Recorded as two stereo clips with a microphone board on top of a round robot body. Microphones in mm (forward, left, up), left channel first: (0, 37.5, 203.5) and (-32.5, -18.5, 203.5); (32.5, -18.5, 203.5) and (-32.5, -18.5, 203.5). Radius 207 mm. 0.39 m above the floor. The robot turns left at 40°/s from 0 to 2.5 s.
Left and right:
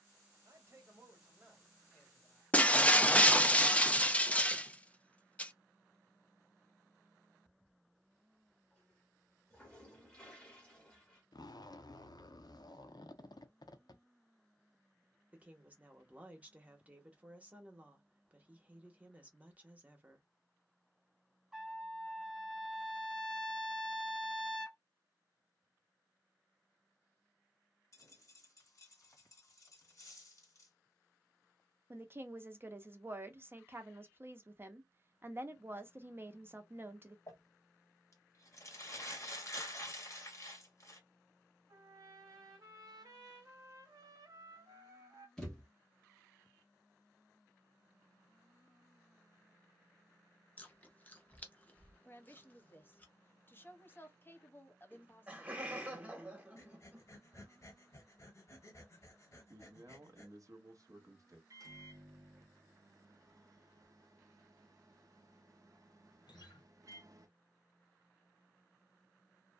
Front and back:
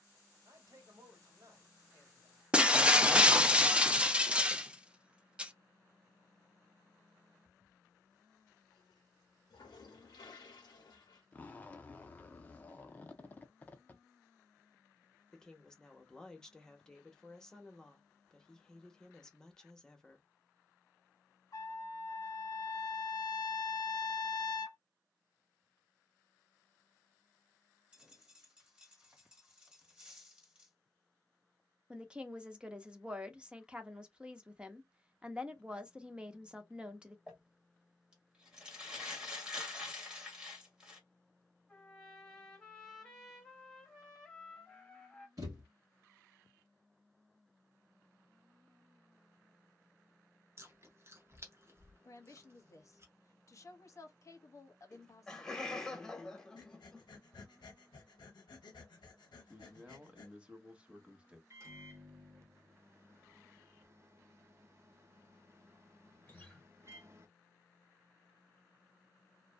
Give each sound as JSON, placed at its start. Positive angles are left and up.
{"t": 0.5, "sound": "a man speaking", "azimuth_deg": -155, "distance_m": 1.8}
{"t": 2.5, "sound": "breaking glass", "azimuth_deg": 115, "distance_m": 0.7}
{"t": 7.5, "sound": "a toilet flushing", "azimuth_deg": -20, "distance_m": 0.5}
{"t": 11.3, "sound": "a zipper", "azimuth_deg": 65, "distance_m": 0.6}
{"t": 15.3, "sound": "a woman speaking", "azimuth_deg": -75, "distance_m": 1.1}
{"t": 21.5, "sound": "a trumpet", "azimuth_deg": -35, "distance_m": 0.8}
{"t": 27.9, "sound": "a dropped coin", "azimuth_deg": 105, "distance_m": 1.3}
{"t": 31.9, "sound": "a woman speaking", "azimuth_deg": -115, "distance_m": 0.9}
{"t": 37.3, "sound": "crumpling", "azimuth_deg": 105, "distance_m": 1.4}
{"t": 41.7, "sound": "a trumpet", "azimuth_deg": -80, "distance_m": 0.7}
{"t": 45.4, "sound": "a thud", "azimuth_deg": 140, "distance_m": 0.9}
{"t": 50.6, "sound": "chewing", "azimuth_deg": 130, "distance_m": 0.7}
{"t": 52.0, "sound": "a woman speaking", "azimuth_deg": 10, "distance_m": 1.0}
{"t": 54.9, "sound": "laughter", "azimuth_deg": -70, "distance_m": 1.3}
{"t": 56.6, "sound": "breathing", "azimuth_deg": 10, "distance_m": 0.6}
{"t": 59.5, "sound": "a man speaking", "azimuth_deg": -110, "distance_m": 1.1}
{"t": 61.5, "sound": "a microwave", "azimuth_deg": -140, "distance_m": 1.0}
{"t": 66.3, "sound": "a guitar", "azimuth_deg": 70, "distance_m": 1.3}